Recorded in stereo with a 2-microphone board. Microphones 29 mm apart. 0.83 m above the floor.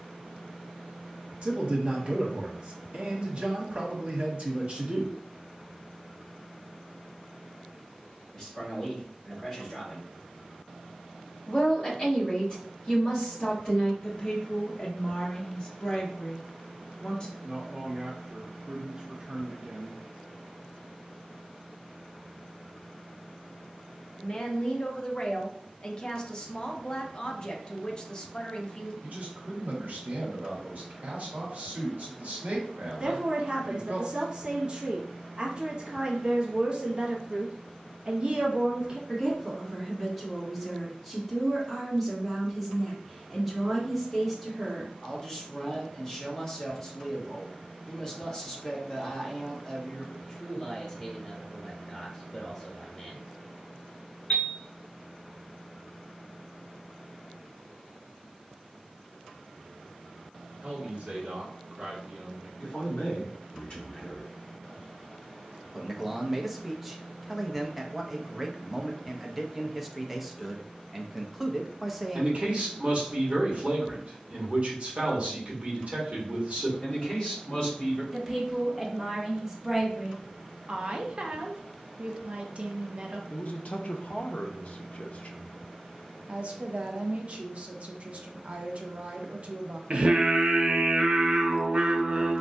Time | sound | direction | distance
1.4 | a man speaking | 40° right (ahead or behind) | 1.0 m
8.3 | a man speaking | 15° left (ahead or behind) | 2 m
11.5 | a woman speaking | 35° left (ahead or behind) | 1.5 m
14.0 | a woman speaking | 35° left (ahead or behind) | 0.6 m
17.4 | a man speaking | 30° right (ahead or behind) | 0.5 m
24.2 | a woman speaking | 35° left (ahead or behind) | 0.7 m
29.0 | a man speaking | 55° right (ahead or behind) | 1.5 m
33.0 | a woman speaking | 35° right (ahead or behind) | 0.9 m
39.1 | a woman speaking | 5° left (ahead or behind) | 1.3 m
45.0 | a man speaking | 25° left (ahead or behind) | 1.1 m
50.2 | a man speaking | 15° left (ahead or behind) | 1.1 m
54.3 | a piano | 50° left (ahead or behind) | 1.1 m
60.6 | a man speaking | 40° right (ahead or behind) | 1.4 m
62.6 | a man speaking | 55° left (ahead or behind) | 1.8 m
65.7 | a man speaking | centre (ahead or behind) | 0.5 m
72.1 | a man speaking | 40° right (ahead or behind) | 1.3 m
76.8 | a man speaking | 45° left (ahead or behind) | 2 m
78.1 | a woman speaking | 10° right (ahead or behind) | 1.1 m
80.7 | a woman speaking | 40° right (ahead or behind) | 0.6 m
83.3 | a man speaking | 55° left (ahead or behind) | 0.6 m
86.3 | a woman speaking | 45° right (ahead or behind) | 0.6 m
89.9 | singing | 50° right (ahead or behind) | 0.5 m